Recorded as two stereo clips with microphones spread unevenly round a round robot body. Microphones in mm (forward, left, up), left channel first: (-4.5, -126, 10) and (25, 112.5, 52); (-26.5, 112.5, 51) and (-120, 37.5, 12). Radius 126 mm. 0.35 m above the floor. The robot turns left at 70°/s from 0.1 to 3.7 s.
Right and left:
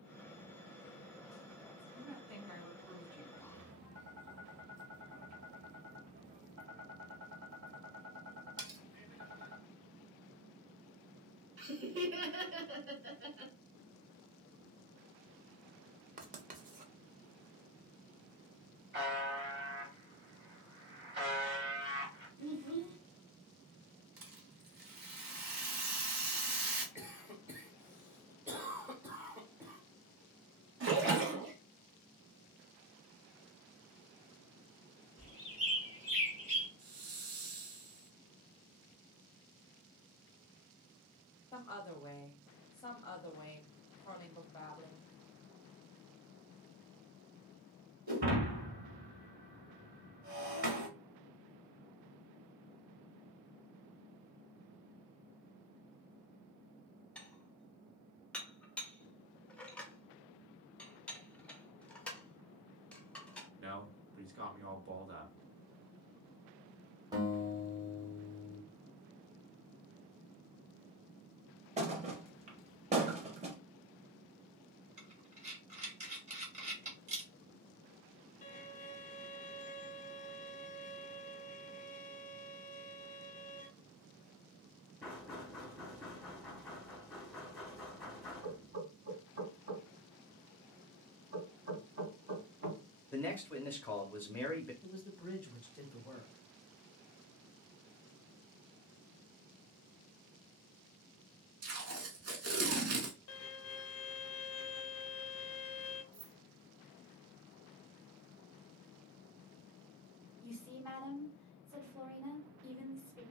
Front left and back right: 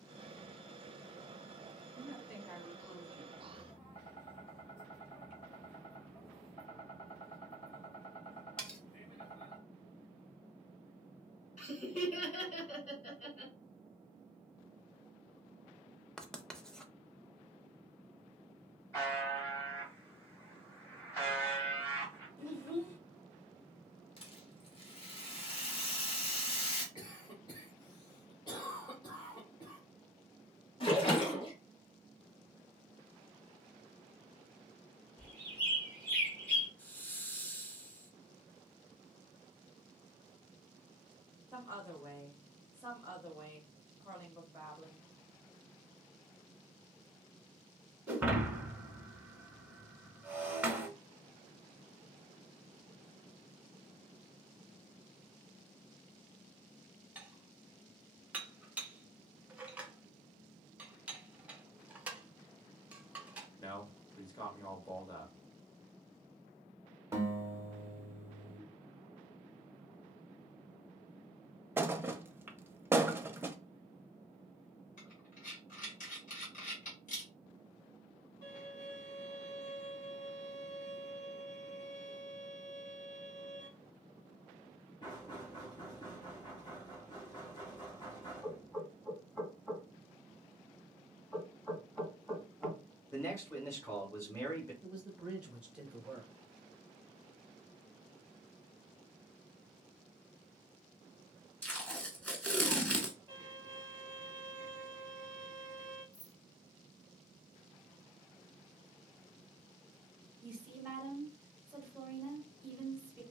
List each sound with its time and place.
1.9 s a woman speaking: 175° right, 1.7 m; by 3.2 s 100° left, 1.7 m
3.3 s tapping: 110° left, 1.4 m; by 9.6 s 85° left, 1.4 m
8.6 s cutlery clinking: 155° left, 0.7 m
11.6 s laughter: 55° left, 1.6 m
16.2 s writing: 140° left, 0.5 m
18.9 s a buzzer: 115° left, 1.8 m
22.4 s a child speaking: 120° left, 1.0 m
24.2 s a rattle: 60° left, 0.9 m
26.9 s a cough: 10° right, 1.1 m
30.8 s a splash: 85° left, 1.0 m
35.2 s a bird: 135° left, 1.4 m
36.8 s a hiss: 120° left, 0.7 m
41.5 s a woman speaking: 55° right, 1.0 m
48.1 s breaking glass: 140° left, 1.0 m
57.1 s dishes clattering: 160° right, 0.5 m
63.6 s a man speaking: 105° left, 1.0 m
67.1 s a guitar: 160° left, 1.0 m
71.8 s a thud: 150° left, 0.5 m
75.0 s breathing: 20° left, 1.1 m
78.4 s a violin: 35° right, 0.5 m
85.0 s knocking: 25° right, 1.1 m
88.4 s knocking: 130° left, 1.3 m
93.1 s a man speaking: 40° right, 0.9 m
94.8 s a man speaking: 150° right, 1.0 m
101.6 s tape being pulled: 115° left, 0.9 m
103.3 s a violin: 70° right, 0.6 m
106.1 s keys jangling: 50° left, 1.4 m
110.4 s a woman speaking: 175° left, 1.6 m